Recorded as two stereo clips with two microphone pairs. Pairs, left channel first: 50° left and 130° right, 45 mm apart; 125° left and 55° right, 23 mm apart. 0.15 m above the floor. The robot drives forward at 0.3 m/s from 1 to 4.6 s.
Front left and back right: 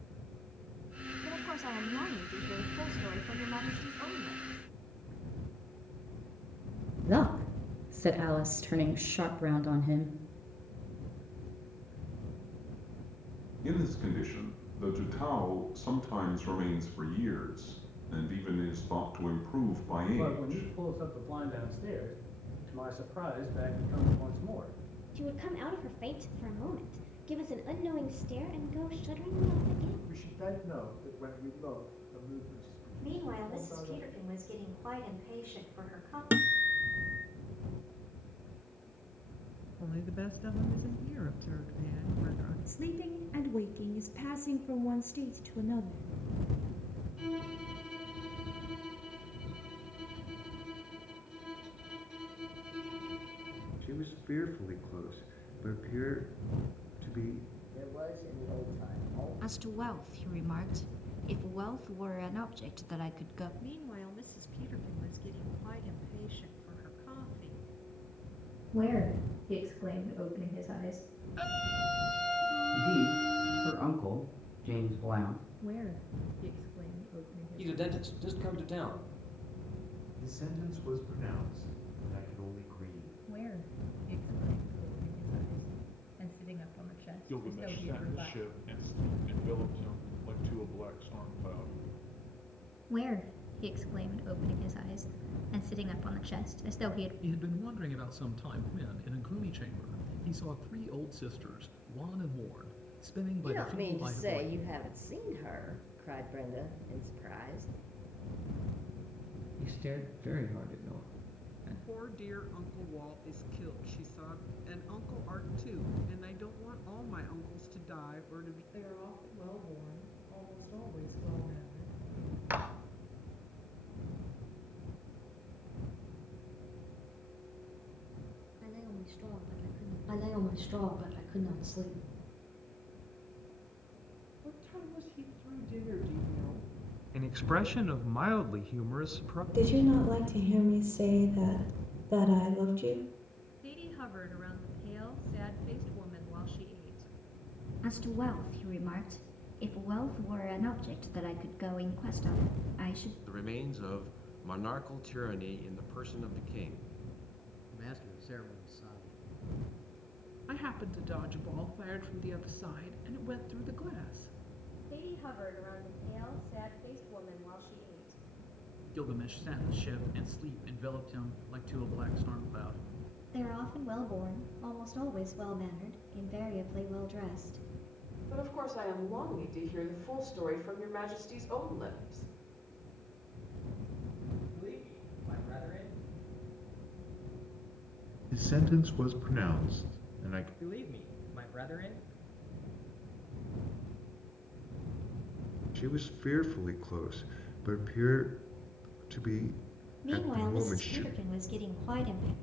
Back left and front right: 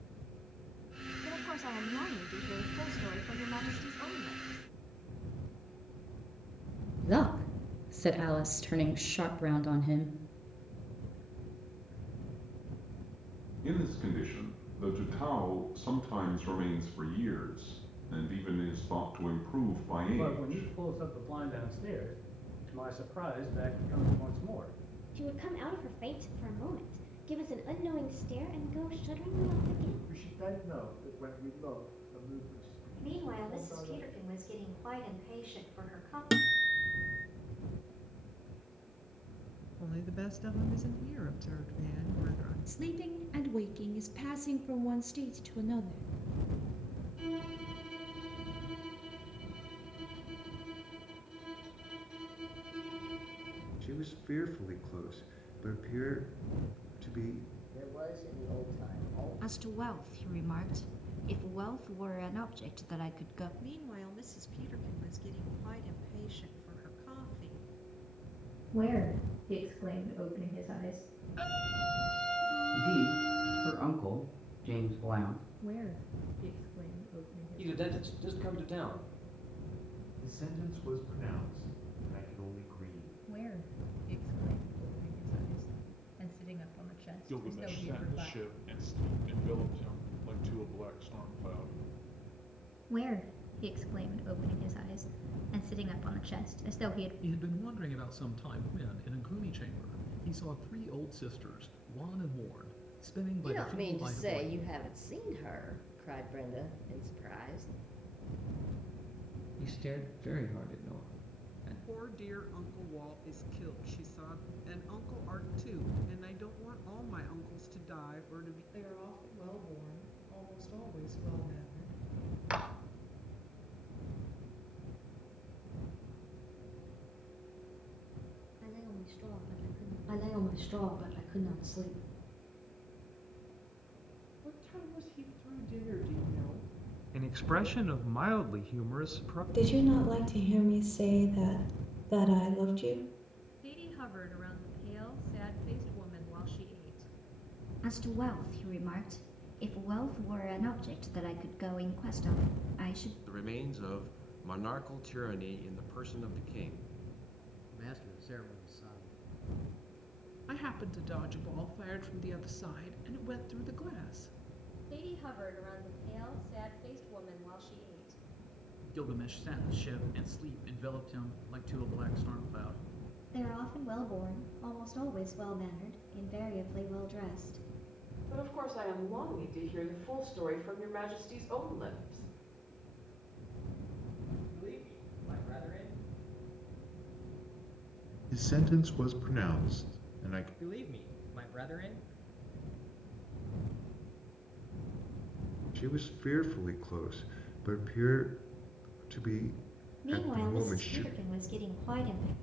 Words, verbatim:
But of course I am longing to hear the full story from your Majesty's own lips. Look, said Alice, turning sharp round on him. In this condition, the Tutao sometimes remains for years, and even is thought to improve by age. But when he pulls up the blind downstairs, to my surprise, back he comes once more. He would come out of her faint for a moment, give us an unknowing stare, and go shudderingly off again. We should then know that when we love, the movement is produced. Meanwhile, Missus Peterkin was getting quite impatient for her company. Only the best of them isn't here, observed Van, rather un- Sleeping and waking is passing from one state to another. She was fearfully close, but appeared to be... There was in the old time. All As to wealth, he remarked, if wealth were an object that I could go... Meanwhile, Missus Peterkin was getting quite impatient for her coffee. Where? He exclaimed, opening his eyes. Indeed, her uncle, James Blount. Where? He exclaimed, opening his eyes. He's a dentist, just come to town. The sentence was pronounced, and I could only grieve. Where? He exclaimed, opening his eyes, and sitting up on the chest. Gilgamesh sat in the ship, and sleep enveloped him like to a black storm cloud. Where? He exclaimed, opening his eyes, and sitting up on the chest, as though he had... He had been wondering about some time when, in a gloomy chamber, he saw three old sisters, wan and worn, spinning by you the feeble light of light. You don't mean to say you haven't seen her, cried Brenda, in surprise. He stared very hard at Noah. And poor dear Uncle Walt is killed, she sobbed, and Uncle Art too, and I don't want all my uncles to die or to be... They are often well born, almost always well mannered. I lay on my straw, but I couldn't. I lay on my straw, but I could not sleep. What time was he through dinner, do you know? An expression of mildly humorous surprise. Did you not like to hear me say that that I loved you? Katie hovered around the pale, sad-faced woman while she ate. As to wealth, he remarked, if wealth were an object that I could go in quest of, I should... The remains of monarchical tyranny in the person of the king. The master of ceremonies sighed. I happened to dodge a ball fired from the other side, and it went through the glass. Katie hovered around the pale, sad-faced woman while she ate. Gilgamesh sat in the ship, and sleep enveloped him like to a black storm cloud. They are often well-born, almost always well-mannered, invariably well-dressed. But of course I am longing to hear the full story from your Majesty's own lips. Believe me, my brethren. His sentence was pronounced, and I... Believe me, my brethren. She was fearfully close, but appeared to be... Meanwhile, Missus Peterkin was getting quite impatient.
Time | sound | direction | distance
1.2 | a woman speaking | 55° right | 1.0 m
7.0 | a woman speaking | 135° right | 2.5 m
13.6 | a man speaking | 30° right | 8 m
20.2 | a man speaking | 75° right | 6.5 m
25.1 | a woman speaking | 60° right | 3.5 m
30.1 | a man speaking | 30° right | 7.5 m
33.0 | a woman speaking | 95° right | 9.5 m
36.3 | a guitar | 150° right | 0.5 m
39.8 | a woman speaking | 65° left | 1.4 m
42.7 | a woman speaking | 35° left | 2 m
47.2 | a violin | 70° right | 1.4 m
53.8 | a man speaking | 55° left | 2 m
57.7 | a man speaking | 85° right | 6 m
59.4 | a woman speaking | 150° left | 1.1 m
63.6 | a woman speaking | 10° left | 1.8 m
68.7 | a woman speaking | 45° right | 9.5 m
71.4 | a scream | 125° left | 1.3 m
72.7 | a man speaking | 70° right | 7.5 m
75.6 | a woman speaking | 60° right | 1.7 m
77.6 | a man speaking | 40° right | 4.5 m
80.2 | a man speaking | 55° right | 9 m
83.3 | a woman speaking | 90° left | 2 m
87.3 | a man speaking | straight ahead | 2.5 m
92.9 | a woman speaking | 55° right | 1.9 m
97.2 | a man speaking | 165° left | 1.3 m
103.4 | a woman speaking | 95° right | 3 m
109.6 | a man speaking | 170° right | 2.5 m
111.9 | a woman speaking | 75° left | 1.1 m
118.7 | a woman speaking | 70° left | 2.5 m
122.5 | a clap | 90° right | 1.8 m
128.6 | a woman speaking | 65° right | 3 m
130.1 | a woman speaking | 65° right | 6 m
134.4 | a woman speaking | 75° right | 4 m
137.1 | a man speaking | 65° right | 1.0 m
139.5 | a woman speaking | 150° right | 4 m
143.6 | a woman speaking | 105° left | 1.3 m
147.8 | a woman speaking | 90° left | 1.8 m
153.3 | a man speaking | 95° left | 1.2 m
157.7 | a man speaking | 15° right | 1.6 m
160.5 | a woman speaking | 155° right | 1.8 m
164.9 | a woman speaking | 15° left | 4.5 m
168.9 | a man speaking | 85° right | 1.9 m
173.3 | a woman speaking | 165° left | 2.5 m
178.3 | a woman speaking | 35° right | 9 m
184.5 | a man speaking | 60° right | 7.5 m
188.3 | a man speaking | 160° right | 2 m
190.6 | a man speaking | 35° left | 1.4 m
195.8 | a man speaking | 120° left | 1.9 m
200.0 | a woman speaking | 55° right | 4 m